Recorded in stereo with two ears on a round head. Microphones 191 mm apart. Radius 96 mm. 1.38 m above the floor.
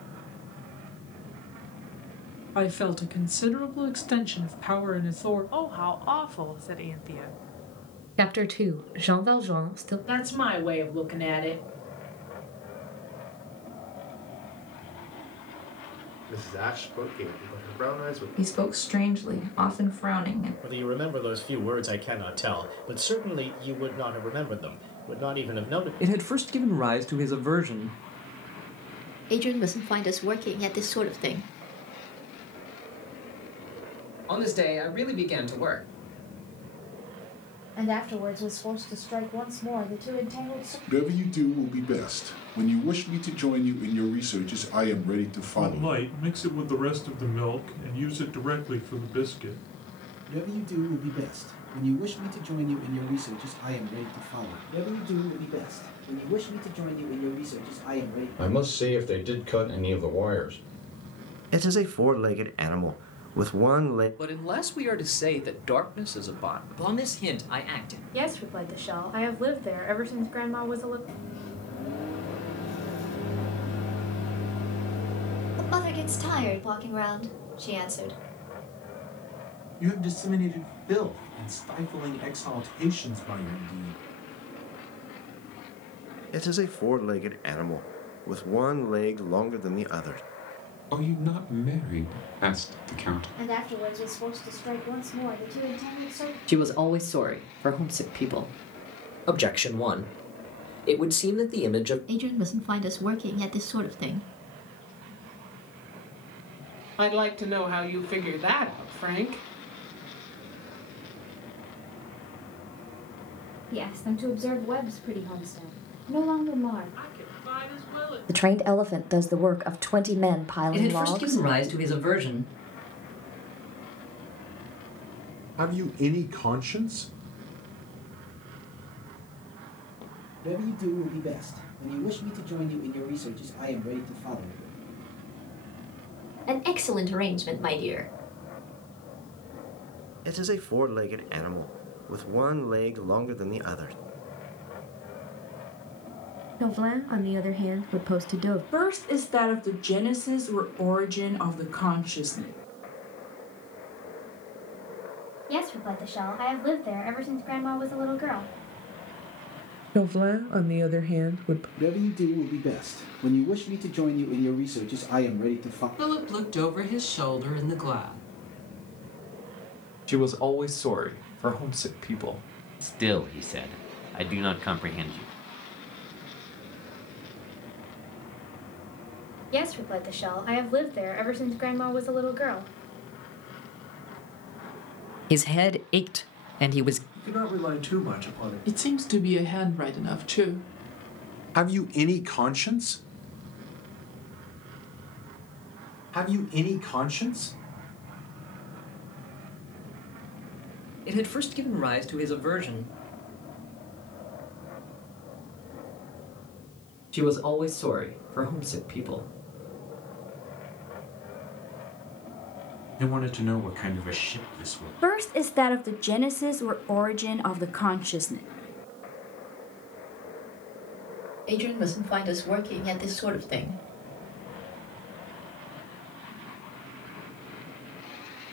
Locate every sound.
2.5 s a woman speaking: 60° left (ahead or behind), 2 m
5.5 s a woman speaking: 70° left (ahead or behind), 1.1 m
8.2 s a woman speaking: 50° right (ahead or behind), 0.9 m
10.1 s a woman speaking: 65° left (ahead or behind), 4 m
16.3 s a man speaking: 50° left (ahead or behind), 3.5 m
18.4 s a woman speaking: 40° left (ahead or behind), 5 m
20.6 s a man speaking: 20° right (ahead or behind), 1.4 m
26.0 s a man speaking: 15° right (ahead or behind), 0.8 m
29.3 s a woman speaking: 45° left (ahead or behind), 1.3 m
34.3 s a man speaking: 60° left (ahead or behind), 5 m
37.8 s a woman speaking: 10° left (ahead or behind), 1.4 m
40.9 s a man speaking: 85° left, 2.5 m
45.6 s a man speaking: 25° left (ahead or behind), 4 m
50.3 s a man speaking: 30° right (ahead or behind), 2.5 m
54.7 s a man speaking: 80° left, 1.6 m
58.4 s a man speaking: 30° left (ahead or behind), 3.5 m
61.5 s a man speaking: 80° right, 0.5 m
64.2 s a man speaking: 45° left (ahead or behind), 1.4 m
66.7 s a man speaking: 50° left (ahead or behind), 1.9 m
68.1 s a woman speaking: 15° right (ahead or behind), 2.0 m
71.1 s a microwave: 35° left (ahead or behind), 4.5 m
75.6 s a woman speaking: 30° left (ahead or behind), 3.5 m
79.8 s a man speaking: 55° left (ahead or behind), 5.5 m
86.3 s a man speaking: 70° left (ahead or behind), 0.8 m
90.9 s a man speaking: 40° left (ahead or behind), 2.5 m
93.4 s a woman speaking: 55° left (ahead or behind), 2 m
96.5 s a man speaking: 40° left (ahead or behind), 1.0 m
99.3 s a man speaking: 25° left (ahead or behind), 1.5 m
102.1 s a woman speaking: 60° right (ahead or behind), 1.0 m
107.0 s a woman speaking: 30° right (ahead or behind), 2 m
113.7 s a woman speaking: 10° left (ahead or behind), 2.5 m
117.0 s a woman speaking: 50° left (ahead or behind), 7 m
118.3 s a woman speaking: 10° right (ahead or behind), 1.1 m
120.7 s a man speaking: 35° left (ahead or behind), 5.5 m
125.6 s a man speaking: 45° right (ahead or behind), 0.7 m
130.4 s a man speaking: 30° right (ahead or behind), 4 m
136.5 s a woman speaking: 45° left (ahead or behind), 4.5 m
140.2 s a man speaking: 75° right (ahead or behind), 0.6 m
146.6 s a woman speaking: 65° right (ahead or behind), 0.9 m
148.7 s a woman speaking: 20° left (ahead or behind), 3 m
155.5 s a woman speaking: 10° left (ahead or behind), 3.5 m
159.9 s a woman speaking: 45° right (ahead or behind), 0.6 m
161.8 s a man speaking: 50° left (ahead or behind), 1.1 m
166.0 s a woman speaking: 70° left (ahead or behind), 4.5 m
170.1 s a man speaking: 20° left (ahead or behind), 2 m
172.8 s a man speaking: 5° right (ahead or behind), 0.9 m
179.5 s a woman speaking: 40° left (ahead or behind), 2.5 m
185.3 s a man speaking: 60° left (ahead or behind), 0.6 m
187.2 s a man speaking: 65° left (ahead or behind), 3.5 m
188.7 s a woman speaking: 60° left (ahead or behind), 1.6 m
191.6 s a man speaking: 50° left (ahead or behind), 1.0 m
196.1 s a man speaking: 5° left (ahead or behind), 3.5 m
201.1 s a man speaking: 65° left (ahead or behind), 2.5 m
207.1 s a man speaking: 30° left (ahead or behind), 5 m
213.0 s a man speaking: 30° left (ahead or behind), 4 m
215.0 s a woman speaking: 15° left (ahead or behind), 0.9 m
221.5 s a woman speaking: 45° left (ahead or behind), 7 m